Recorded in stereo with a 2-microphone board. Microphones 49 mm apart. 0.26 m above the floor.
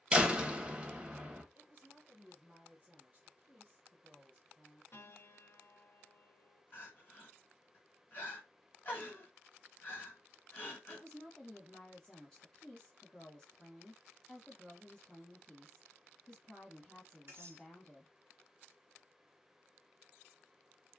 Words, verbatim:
It was not that he admired so much the piece, the girls panted. It was not that he admired so much the piece the girl was playing, as the girl who was playing the piece. His pride in Patsy was unbounded.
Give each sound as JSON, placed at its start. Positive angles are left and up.
{"t": 0.1, "sound": "a door slam", "side_deg": -20, "distance_m": 0.6}
{"t": 1.5, "sound": "a woman speaking", "side_deg": -25, "distance_m": 1.1}
{"t": 4.9, "sound": "a piano", "side_deg": 45, "distance_m": 0.6}
{"t": 6.7, "sound": "crying", "side_deg": 35, "distance_m": 1.9}
{"t": 10.9, "sound": "a woman speaking", "side_deg": 15, "distance_m": 1.4}
{"t": 17.3, "sound": "cutlery clinking", "side_deg": -50, "distance_m": 1.4}